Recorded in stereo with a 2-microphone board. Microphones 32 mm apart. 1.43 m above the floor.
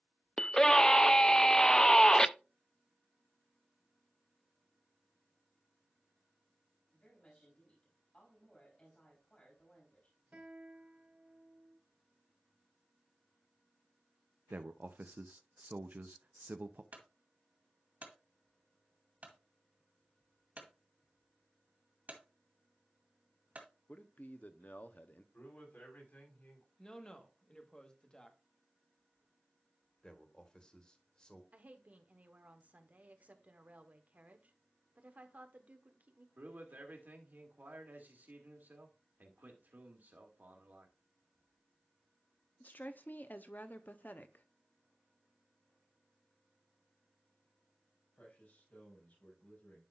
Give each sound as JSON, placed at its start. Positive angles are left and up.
{"t": 0.4, "sound": "a scream", "side_deg": 25, "distance_m": 0.5}
{"t": 6.9, "sound": "a woman speaking", "side_deg": 45, "distance_m": 4.0}
{"t": 10.3, "sound": "a guitar", "side_deg": -45, "distance_m": 3.0}
{"t": 14.5, "sound": "a man speaking", "side_deg": -70, "distance_m": 0.6}
{"t": 16.9, "sound": "a clunk", "side_deg": -55, "distance_m": 2.0}
{"t": 23.9, "sound": "a man speaking", "side_deg": 65, "distance_m": 0.7}
{"t": 25.3, "sound": "a man speaking", "side_deg": 75, "distance_m": 4.5}
{"t": 26.8, "sound": "a woman speaking", "side_deg": 30, "distance_m": 1.3}
{"t": 30.0, "sound": "a man speaking", "side_deg": 25, "distance_m": 1.6}
{"t": 31.5, "sound": "a woman speaking", "side_deg": -55, "distance_m": 1.2}
{"t": 36.4, "sound": "a man speaking", "side_deg": -85, "distance_m": 2.0}
{"t": 42.6, "sound": "a woman speaking", "side_deg": 70, "distance_m": 0.8}
{"t": 48.2, "sound": "a man speaking", "side_deg": 85, "distance_m": 5.5}